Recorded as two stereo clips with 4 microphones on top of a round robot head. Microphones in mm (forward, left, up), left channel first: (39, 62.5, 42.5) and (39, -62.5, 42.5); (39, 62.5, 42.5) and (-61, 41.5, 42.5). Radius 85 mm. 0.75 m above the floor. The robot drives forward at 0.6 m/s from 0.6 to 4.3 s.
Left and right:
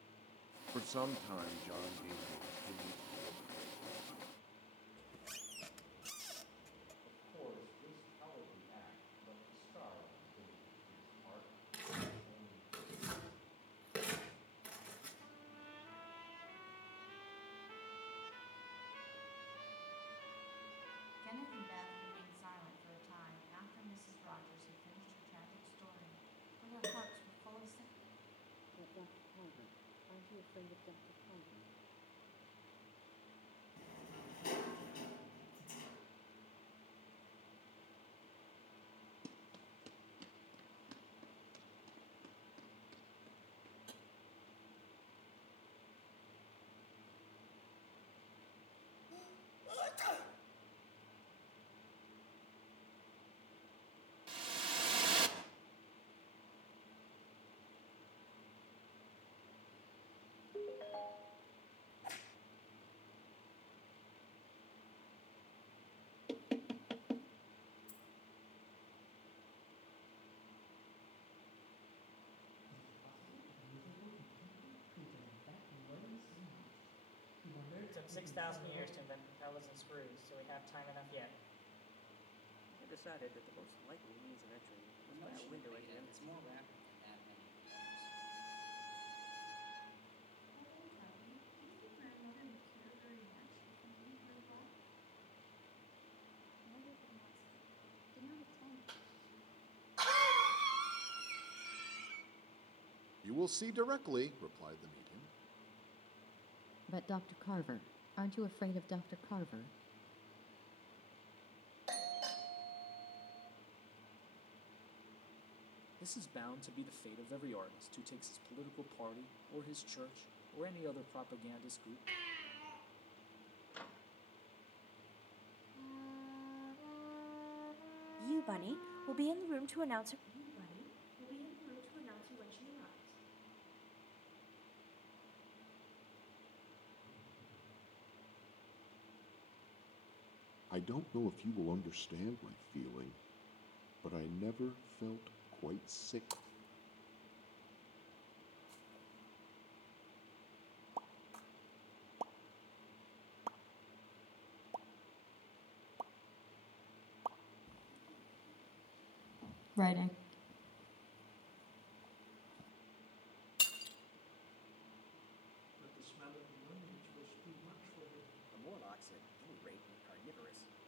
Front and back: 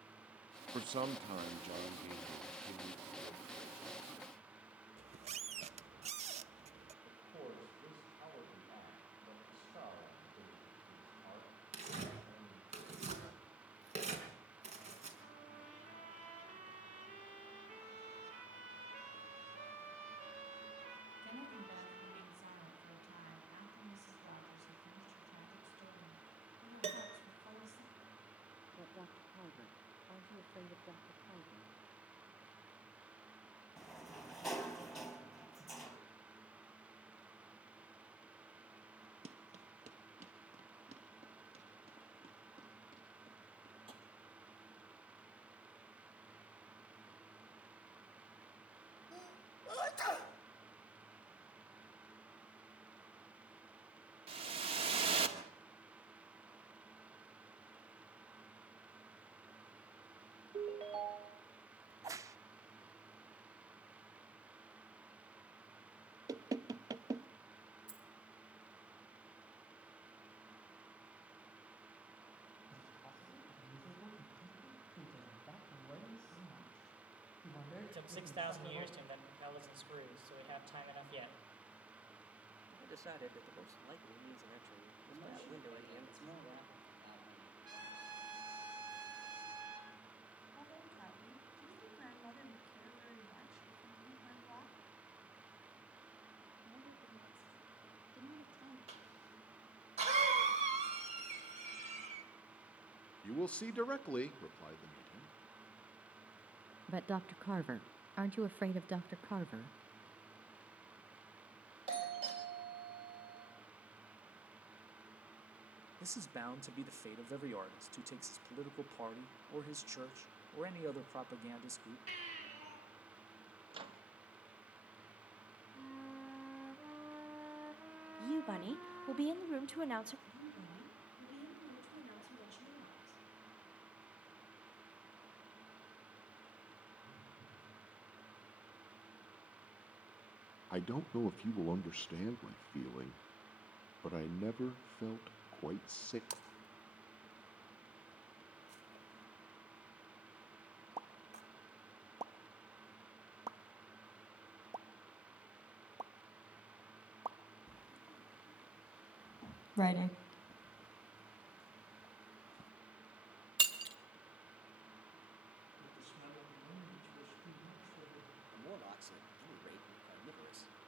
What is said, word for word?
For some time, John Beaver continued to look for Of course, this cowardly act left a scar on David's heart. Kenneth and Beth remained silent for a time after Missus Rogers had finished her tragic story, and their hearts were full of sympathy. But Doctor Calvin, aren't you afraid of Doctor Calvin? It took six thousand years to invent propellers and screws, so we have time enough yet. I decided that the most likely means of entry was by a window at the end of the small gap. Although, Cubby, do you think Grandmother would care very much if we didn't learn what? No, we didn't. Didn't want to tell you. You will see directly, replied the maiden. But Doctor Carver, aren't you afraid of Doctor Carver? This is bound to be the fate of every artist who takes his political party, or his church, or any other propagandist group. You, Bunny, will be in the room to announce her... You, Bunny, will be in the room to announce her what she wants. I don't know if you will understand my feeling, but I never felt quite sick. Writing. The Morlocks, at any rate, were carnivorous.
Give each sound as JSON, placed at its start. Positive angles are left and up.
{"t": 0.7, "sound": "a man speaking", "azimuth_deg": -140, "distance_m": 0.5}
{"t": 5.0, "sound": "a squeak", "azimuth_deg": 180, "distance_m": 0.6}
{"t": 7.0, "sound": "a man speaking", "azimuth_deg": 155, "distance_m": 5.0}
{"t": 11.7, "sound": "tearing paper", "azimuth_deg": -175, "distance_m": 4.5}
{"t": 15.2, "sound": "a trumpet", "azimuth_deg": -150, "distance_m": 8.0}
{"t": 21.2, "sound": "a woman speaking", "azimuth_deg": -160, "distance_m": 6.5}
{"t": 26.8, "sound": "a piano", "azimuth_deg": 175, "distance_m": 2.5}
{"t": 28.7, "sound": "a woman speaking", "azimuth_deg": 125, "distance_m": 1.3}
{"t": 33.8, "sound": "a sliding door", "azimuth_deg": 100, "distance_m": 3.5}
{"t": 39.2, "sound": "running footsteps", "azimuth_deg": -165, "distance_m": 1.1}
{"t": 43.9, "sound": "tapping", "azimuth_deg": -110, "distance_m": 1.2}
{"t": 49.1, "sound": "a sneeze", "azimuth_deg": 95, "distance_m": 1.9}
{"t": 54.3, "sound": "a whoosh", "azimuth_deg": -140, "distance_m": 1.6}
{"t": 60.5, "sound": "a ringtone", "azimuth_deg": 165, "distance_m": 1.8}
{"t": 61.9, "sound": "a crack", "azimuth_deg": 130, "distance_m": 0.5}
{"t": 66.3, "sound": "knocking", "azimuth_deg": 180, "distance_m": 0.6}
{"t": 67.9, "sound": "a dropped coin", "azimuth_deg": 145, "distance_m": 2.0}
{"t": 72.7, "sound": "a man speaking", "azimuth_deg": 95, "distance_m": 6.5}
{"t": 77.9, "sound": "a man speaking", "azimuth_deg": 155, "distance_m": 3.0}
{"t": 82.7, "sound": "a man speaking", "azimuth_deg": 150, "distance_m": 1.3}
{"t": 85.1, "sound": "a man speaking", "azimuth_deg": -110, "distance_m": 4.5}
{"t": 87.7, "sound": "a trumpet", "azimuth_deg": 145, "distance_m": 7.5}
{"t": 90.5, "sound": "a woman speaking", "azimuth_deg": 105, "distance_m": 6.0}
{"t": 96.7, "sound": "a woman speaking", "azimuth_deg": 150, "distance_m": 1.9}
{"t": 98.9, "sound": "a cough", "azimuth_deg": -150, "distance_m": 3.0}
{"t": 103.2, "sound": "a man speaking", "azimuth_deg": -60, "distance_m": 0.7}
{"t": 106.9, "sound": "a woman speaking", "azimuth_deg": 125, "distance_m": 0.5}
{"t": 111.9, "sound": "a doorbell", "azimuth_deg": -130, "distance_m": 6.0}
{"t": 116.0, "sound": "a man speaking", "azimuth_deg": 135, "distance_m": 0.9}
{"t": 122.1, "sound": "a baby crying", "azimuth_deg": -135, "distance_m": 4.5}
{"t": 123.7, "sound": "a microwave", "azimuth_deg": 170, "distance_m": 1.2}
{"t": 125.8, "sound": "a flute", "azimuth_deg": 130, "distance_m": 0.8}
{"t": 128.2, "sound": "a woman speaking", "azimuth_deg": -110, "distance_m": 0.8}
{"t": 130.3, "sound": "a woman speaking", "azimuth_deg": -170, "distance_m": 9.5}
{"t": 137.0, "sound": "a phone buzzing", "azimuth_deg": -165, "distance_m": 9.5}
{"t": 140.7, "sound": "a man speaking", "azimuth_deg": 85, "distance_m": 0.6}
{"t": 146.3, "sound": "a splash", "azimuth_deg": -145, "distance_m": 1.1}
{"t": 151.0, "sound": "a pop", "azimuth_deg": -120, "distance_m": 0.5}
{"t": 157.7, "sound": "writing", "azimuth_deg": 50, "distance_m": 1.1}
{"t": 163.6, "sound": "breaking glass", "azimuth_deg": 150, "distance_m": 1.8}
{"t": 165.8, "sound": "a woman speaking", "azimuth_deg": -145, "distance_m": 7.0}
{"t": 168.5, "sound": "a man speaking", "azimuth_deg": 165, "distance_m": 1.3}